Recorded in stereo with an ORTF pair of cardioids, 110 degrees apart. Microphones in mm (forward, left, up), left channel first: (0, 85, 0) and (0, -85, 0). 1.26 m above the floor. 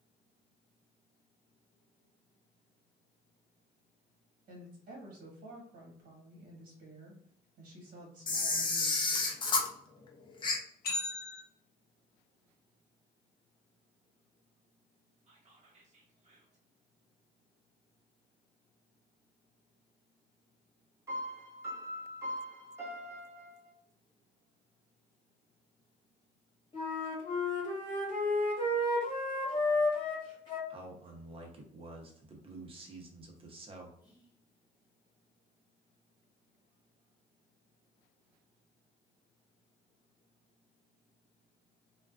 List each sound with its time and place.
4.5 s a woman speaking: 55° right, 1.3 m
8.3 s a camera shutter: 30° left, 0.6 m
10.8 s a bell: 65° left, 0.8 m
15.3 s whispering: 45° right, 0.9 m
21.1 s a piano: 15° right, 1.2 m
26.7 s a flute: 30° left, 1.2 m
30.7 s a man speaking: 35° right, 0.8 m
34.0 s whispering: 25° left, 1.2 m